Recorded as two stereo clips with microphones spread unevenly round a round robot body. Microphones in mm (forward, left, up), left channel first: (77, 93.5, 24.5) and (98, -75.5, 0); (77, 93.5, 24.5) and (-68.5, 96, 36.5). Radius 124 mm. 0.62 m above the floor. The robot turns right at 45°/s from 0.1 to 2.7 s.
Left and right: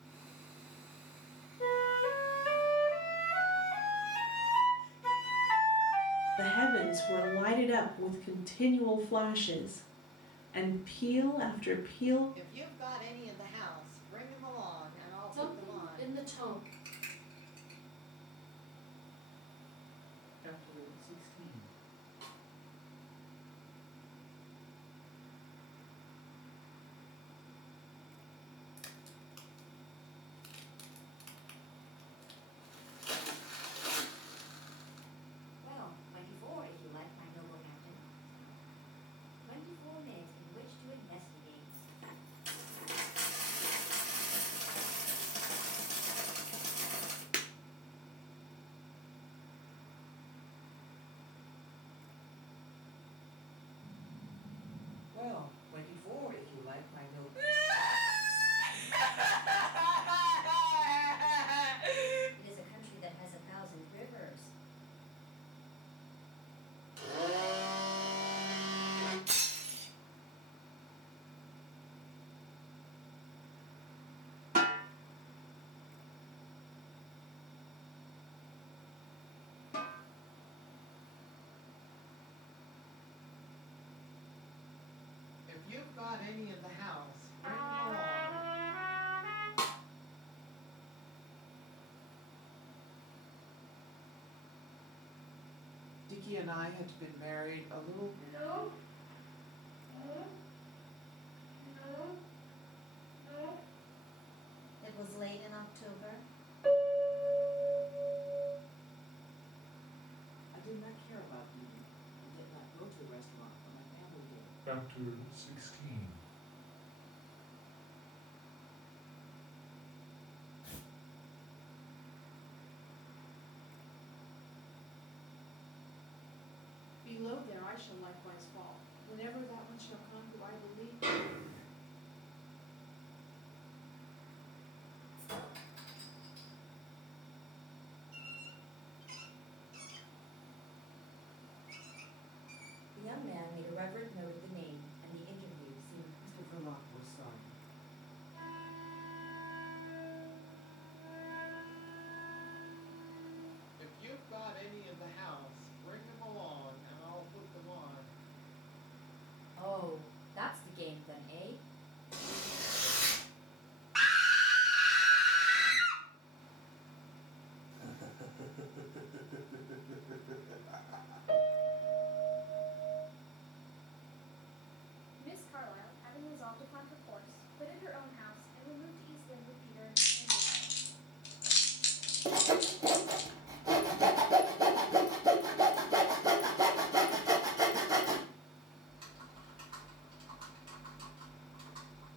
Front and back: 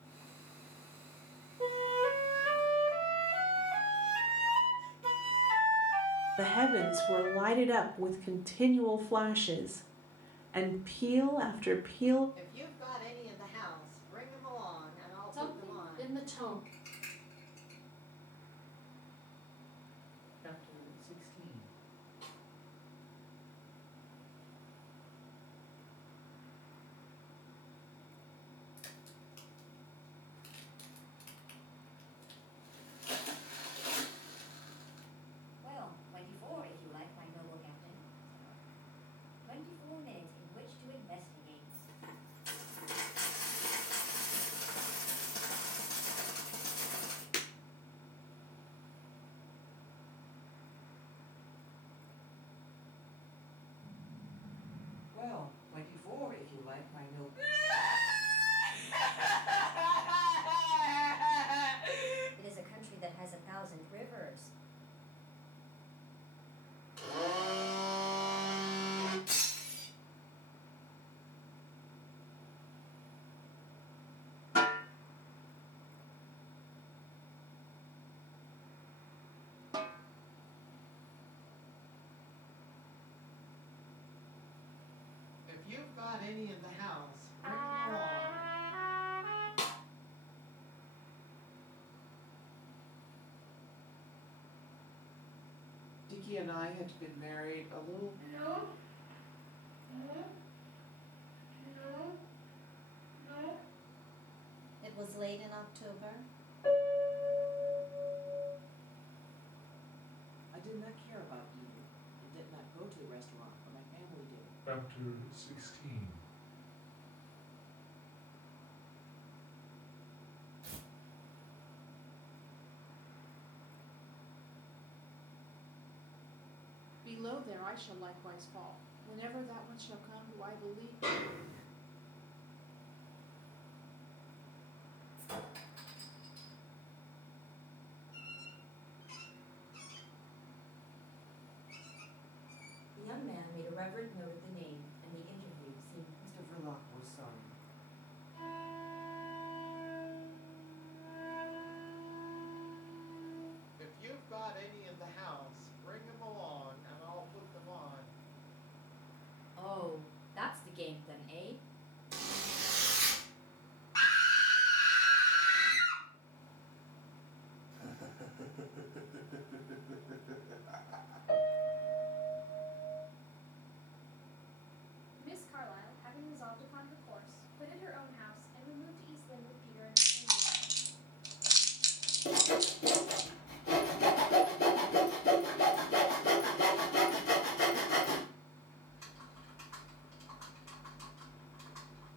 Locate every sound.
1.6 s a flute: 155° left, 0.5 m; by 7.4 s 160° right, 0.5 m
6.4 s a woman speaking: 105° left, 0.7 m
12.3 s a woman speaking: 55° right, 1.1 m
15.3 s a woman speaking: 105° right, 1.5 m
16.6 s a rattle: 30° right, 1.7 m
20.4 s a man speaking: 70° right, 1.3 m
22.2 s a snare drum: 65° right, 1.5 m
28.8 s a crack: 10° left, 1.6 m
35.6 s a woman speaking: 125° right, 1.9 m
41.7 s a dropped coin: 35° right, 1.7 m
47.3 s breaking glass: 5° left, 1.0 m
53.8 s an explosion: 30° right, 2.0 m
55.1 s a woman speaking: 50° right, 1.8 m
57.4 s crying: 80° right, 0.5 m
62.4 s a woman speaking: 105° left, 1.0 m
67.0 s a blender: 75° right, 1.7 m
69.3 s breaking glass: 35° right, 0.7 m
74.5 s a snare drum: 45° right, 2 m
79.7 s a snare drum: 120° left, 0.6 m
85.5 s a woman speaking: 145° right, 1.7 m
87.4 s a trumpet: 115° right, 0.8 m
89.6 s a snare drum: 30° left, 0.8 m
96.1 s a woman speaking: 35° right, 0.8 m
98.2 s a child speaking: 155° right, 0.7 m
104.8 s a woman speaking: 175° left, 0.9 m
106.6 s a piano: 5° right, 1.1 m
110.5 s a woman speaking: 155° left, 0.8 m
114.7 s a man speaking: 45° right, 2 m
120.6 s tearing paper: 165° left, 0.8 m
127.0 s a woman speaking: 135° left, 0.8 m
131.0 s a snare drum: 45° right, 1.7 m
135.2 s a clink: 125° right, 1.4 m
138.1 s a squeak: 45° right, 0.9 m
143.0 s a woman speaking: 50° right, 1.8 m
146.2 s a man speaking: 55° left, 1.1 m
148.3 s a flute: 25° right, 2 m
153.8 s a woman speaking: 45° left, 1.0 m
159.6 s a woman speaking: 85° right, 0.9 m
162.1 s a zipper: straight behind, 0.6 m
163.9 s a scream: 10° right, 0.7 m
167.7 s laughter: 125° right, 0.7 m
171.3 s a piano: 35° right, 1.9 m
175.2 s a woman speaking: 10° left, 1.1 m
180.0 s chewing: 110° left, 0.6 m
182.2 s sawing: 10° right, 0.8 m
188.9 s typing on a keyboard: 115° right, 1.2 m